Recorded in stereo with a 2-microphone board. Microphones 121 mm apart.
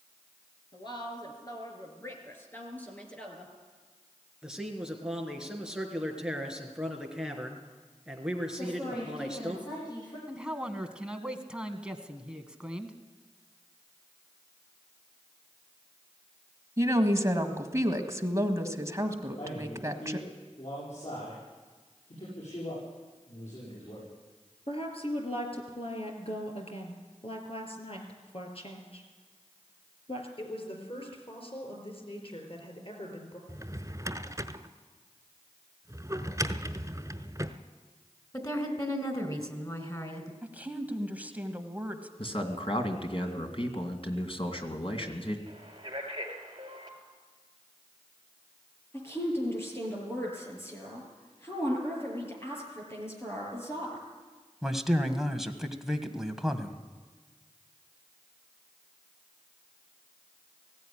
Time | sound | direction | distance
0.7 | a woman speaking | 40° left (ahead or behind) | 4 m
4.4 | a man speaking | 5° right (ahead or behind) | 3 m
8.6 | a woman speaking | 35° left (ahead or behind) | 8.5 m
10.3 | a man speaking | 10° right (ahead or behind) | 1.6 m
16.8 | a woman speaking | 25° right (ahead or behind) | 1.7 m
19.4 | a man speaking | 65° left (ahead or behind) | 10 m
24.7 | a woman speaking | 50° left (ahead or behind) | 3.5 m
30.4 | a woman speaking | 50° left (ahead or behind) | 4 m
33.5 | a drawer | 25° right (ahead or behind) | 1.0 m
38.3 | a woman speaking | 30° left (ahead or behind) | 3 m
40.4 | a woman speaking | 15° right (ahead or behind) | 1.5 m
42.2 | a man speaking | 50° left (ahead or behind) | 2.5 m
45.5 | a man speaking | 35° right (ahead or behind) | 5 m
48.9 | a woman speaking | 20° left (ahead or behind) | 6.5 m
54.6 | a man speaking | 5° right (ahead or behind) | 1.5 m